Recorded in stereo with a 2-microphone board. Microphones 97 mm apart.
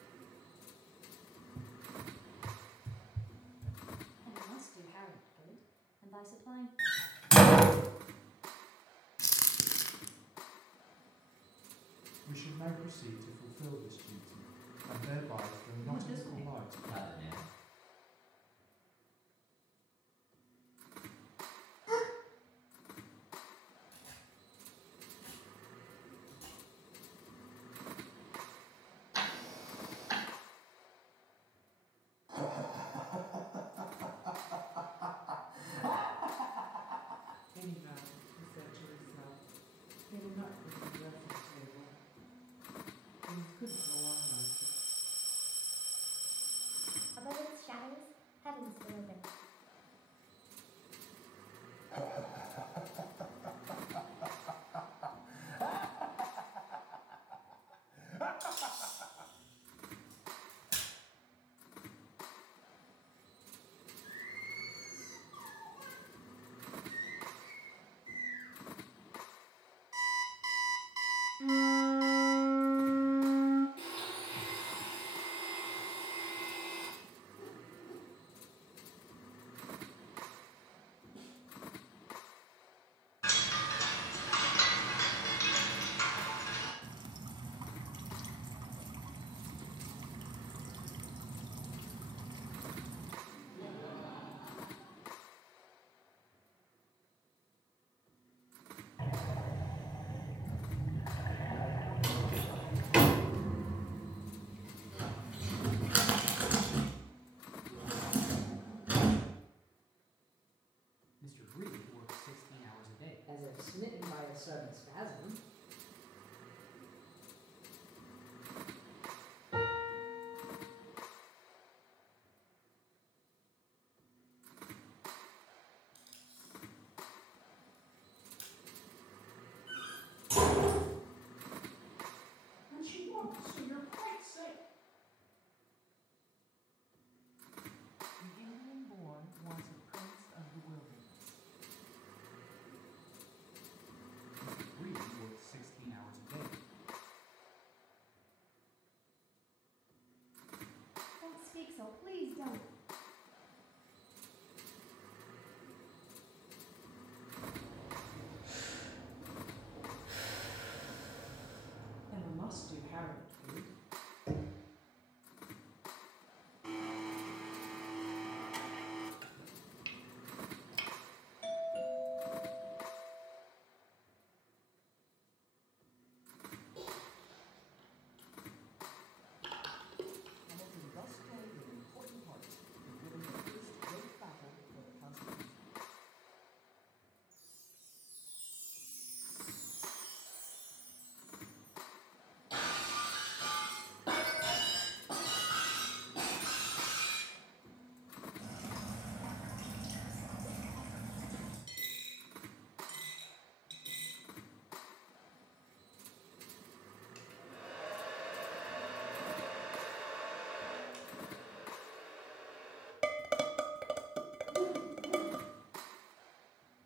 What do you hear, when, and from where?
1.6 s a cupboard door: 25° right (ahead or behind), 0.7 m
4.2 s a woman speaking: 30° left (ahead or behind), 1.7 m
6.8 s a door slam: 5° left (ahead or behind), 0.7 m
9.2 s a crack: 35° left (ahead or behind), 0.5 m
12.3 s a man speaking: 35° right (ahead or behind), 1.7 m
15.8 s a man speaking: 5° right (ahead or behind), 1.8 m
21.9 s a gasp: 50° left (ahead or behind), 1.1 m
23.9 s tearing paper: 85° left, 4.5 m
29.1 s ticking: 35° right (ahead or behind), 1.5 m
32.3 s laughter: 55° right (ahead or behind), 2 m
37.5 s a woman speaking: 55° left (ahead or behind), 2.5 m
43.7 s a bell: 35° right (ahead or behind), 3 m
47.2 s a woman speaking: 20° right (ahead or behind), 1.4 m
51.9 s laughter: 15° left (ahead or behind), 0.9 m
58.4 s tape being pulled: 40° right (ahead or behind), 5.5 m
64.0 s singing: 65° left (ahead or behind), 3 m
69.9 s an alarm clock: 40° right (ahead or behind), 1.4 m
71.4 s a flute: 30° right (ahead or behind), 1.1 m
73.8 s a blender: 75° left (ahead or behind), 3 m
77.3 s a whoosh: 55° left (ahead or behind), 0.8 m
81.2 s a snare drum: 65° right (ahead or behind), 3 m
83.2 s a chime: 30° left (ahead or behind), 1.7 m
86.8 s dripping: 55° right (ahead or behind), 0.6 m
93.2 s laughter: 45° left (ahead or behind), 2.5 m
99.0 s breathing: 45° left (ahead or behind), 0.8 m
102.0 s a door slam: 10° right (ahead or behind), 3 m
105.0 s a cupboard door: 15° right (ahead or behind), 1.5 m
111.2 s a man speaking: 40° left (ahead or behind), 1.7 m
113.3 s a man speaking: 45° right (ahead or behind), 5 m
119.5 s a piano: 55° right (ahead or behind), 2.5 m
126.0 s tape being pulled: 85° right, 2.5 m
129.7 s a door slam: 75° right (ahead or behind), 3 m
132.7 s a woman speaking: 55° left (ahead or behind), 4 m
138.2 s a woman speaking: 30° left (ahead or behind), 1.2 m
144.4 s a man speaking: 35° right (ahead or behind), 1.2 m
151.2 s a woman speaking: 25° right (ahead or behind), 1.2 m
157.4 s breathing: 70° right (ahead or behind), 4.5 m
162.1 s a woman speaking: 45° right (ahead or behind), 5 m
164.3 s knocking: 30° right (ahead or behind), 3.5 m
166.6 s a blender: 5° left (ahead or behind), 0.9 m
169.2 s chopping: 55° right (ahead or behind), 0.8 m
171.4 s a doorbell: 20° left (ahead or behind), 2.0 m
176.8 s typing on a keyboard: 75° right (ahead or behind), 1.9 m
180.5 s a man speaking: 30° right (ahead or behind), 1.2 m
187.3 s a chime: 20° right (ahead or behind), 1.7 m
192.5 s breaking glass: 55° left (ahead or behind), 4 m
198.4 s dripping: 25° right (ahead or behind), 2.5 m
201.7 s a dropped coin: 55° right (ahead or behind), 1.7 m
207.2 s a hair dryer: 10° right (ahead or behind), 1.7 m
213.0 s dishes clattering: 10° right (ahead or behind), 0.6 m
214.5 s a whoosh: 50° right (ahead or behind), 3 m